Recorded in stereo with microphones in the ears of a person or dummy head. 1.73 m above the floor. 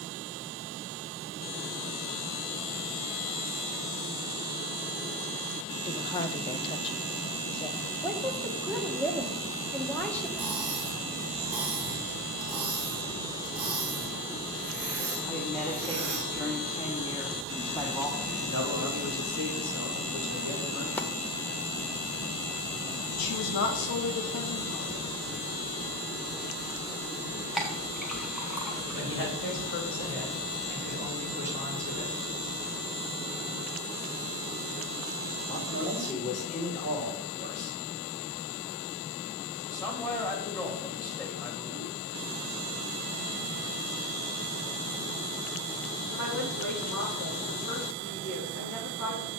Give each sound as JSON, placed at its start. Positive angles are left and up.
{"t": 5.8, "sound": "a woman speaking", "side_deg": 25, "distance_m": 0.8}
{"t": 8.0, "sound": "a woman speaking", "side_deg": 5, "distance_m": 1.6}
{"t": 10.4, "sound": "cutlery clinking", "side_deg": 0, "distance_m": 1.2}
{"t": 15.3, "sound": "a woman speaking", "side_deg": 15, "distance_m": 1.1}
{"t": 18.4, "sound": "a man speaking", "side_deg": 80, "distance_m": 3.0}
{"t": 21.0, "sound": "chopping", "side_deg": 10, "distance_m": 0.7}
{"t": 23.1, "sound": "a woman speaking", "side_deg": 80, "distance_m": 1.9}
{"t": 27.6, "sound": "a clink", "side_deg": 5, "distance_m": 0.8}
{"t": 28.9, "sound": "a man speaking", "side_deg": 60, "distance_m": 2.5}
{"t": 35.5, "sound": "a man speaking", "side_deg": 35, "distance_m": 5.0}
{"t": 39.7, "sound": "a man speaking", "side_deg": 15, "distance_m": 3.0}
{"t": 46.1, "sound": "a woman speaking", "side_deg": 80, "distance_m": 4.0}